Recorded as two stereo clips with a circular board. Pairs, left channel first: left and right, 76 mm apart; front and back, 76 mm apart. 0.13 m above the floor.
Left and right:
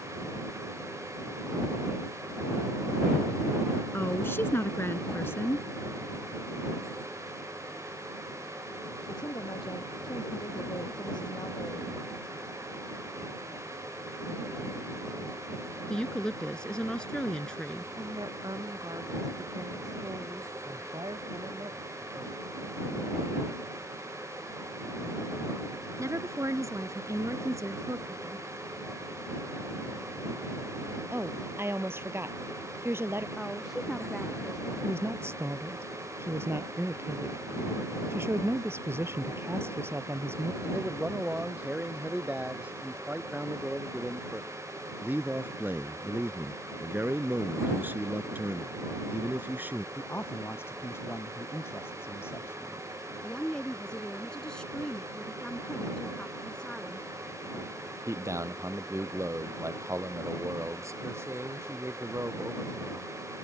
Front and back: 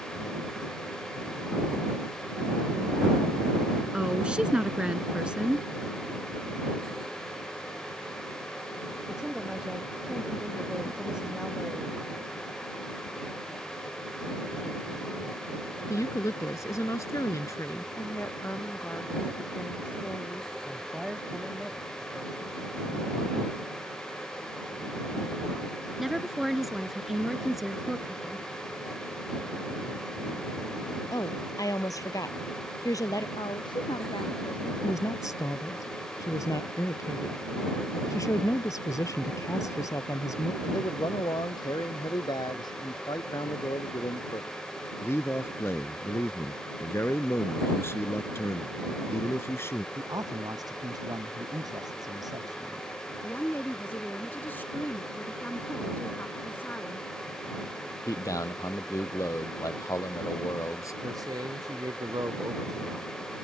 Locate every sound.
3.9 s a woman speaking: 115° left
9.1 s a woman speaking: 100° left
15.9 s a woman speaking: 15° left
18.0 s a woman speaking: 60° right
20.6 s a man speaking: 95° right
26.0 s a woman speaking: 95° right
31.1 s a woman speaking: 35° right
33.4 s a woman speaking: 5° right
34.8 s a woman speaking: 40° right
40.6 s a man speaking: 20° right
45.0 s a man speaking: 40° right
50.0 s a man speaking: 145° left
53.2 s a woman speaking: 25° left
58.1 s a man speaking: 45° right
61.0 s a man speaking: 145° right